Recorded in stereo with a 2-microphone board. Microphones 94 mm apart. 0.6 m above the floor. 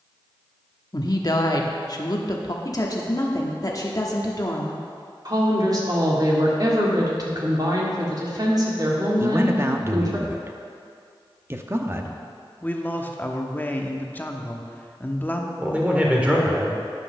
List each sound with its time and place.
0.9 s a woman speaking: 45° left (ahead or behind), 0.9 m
2.6 s a woman speaking: 40° left (ahead or behind), 1.1 m
5.2 s a woman speaking: 45° right (ahead or behind), 1.7 m
9.2 s a man speaking: 30° right (ahead or behind), 0.7 m
12.6 s a man speaking: 20° left (ahead or behind), 0.8 m
15.6 s a man speaking: 15° right (ahead or behind), 1.6 m